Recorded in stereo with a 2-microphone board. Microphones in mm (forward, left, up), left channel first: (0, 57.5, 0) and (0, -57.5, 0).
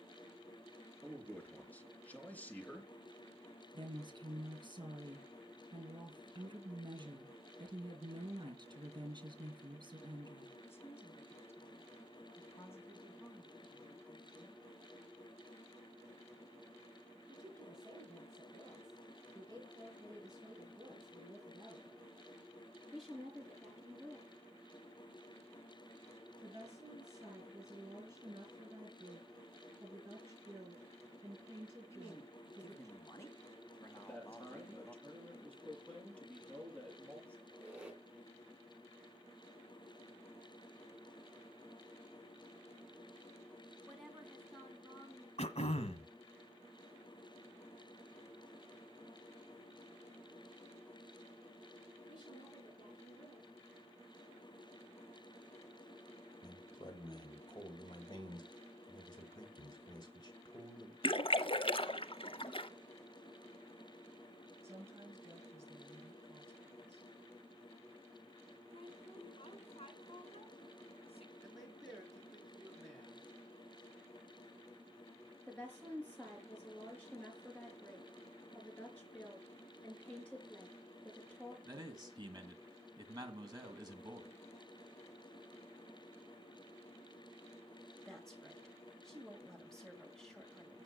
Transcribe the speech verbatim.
I will go at once. Shall I see her? Then came Mark sorry, and wrath out of measure, that he had no right to revenge his nephew, Sir Andrew. We shall never get back in the world. The vessel in sight was a large enough for that group of a Dutch guild and painted green. Give him money? At that time, a tournament was proclaimed to be held at Malta. Whatever has gone wrong. We shall never get back in the world. The blood man cold in my veins, and there was a break in his face which told him. Sometimes death is the only consequence. The vessel inside was a large hermaphrodite rig of a Dutch build and painted black with a taut... That is, he amended, if Mademoiselle is aboard. That's right. She won't let him serve her with short onions.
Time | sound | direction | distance
1.0 | a man speaking | 15° left (ahead or behind) | 3.5 m
3.7 | a woman speaking | 40° right (ahead or behind) | 3 m
10.6 | a woman speaking | 20° left (ahead or behind) | 3.5 m
17.3 | a woman speaking | 30° right (ahead or behind) | 6 m
22.9 | a woman speaking | centre (ahead or behind) | 7.5 m
26.4 | a woman speaking | 30° right (ahead or behind) | 6 m
31.9 | a man speaking | 25° left (ahead or behind) | 1.7 m
34.0 | a man speaking | 10° left (ahead or behind) | 6 m
37.5 | a squeak | 10° right (ahead or behind) | 2.5 m
43.8 | a woman speaking | centre (ahead or behind) | 3.5 m
45.4 | throat clearing | 65° left (ahead or behind) | 1.1 m
52.1 | a woman speaking | 40° left (ahead or behind) | 5 m
56.4 | a man speaking | 35° left (ahead or behind) | 1.9 m
61.0 | a splash | 50° left (ahead or behind) | 0.7 m
64.6 | a woman speaking | 25° right (ahead or behind) | 5.5 m
68.7 | a woman speaking | 50° left (ahead or behind) | 2.5 m
71.4 | a man speaking | centre (ahead or behind) | 5.5 m
75.5 | a woman speaking | 10° left (ahead or behind) | 5 m
81.7 | a man speaking | 35° right (ahead or behind) | 2.5 m
88.0 | a woman speaking | 5° left (ahead or behind) | 1.9 m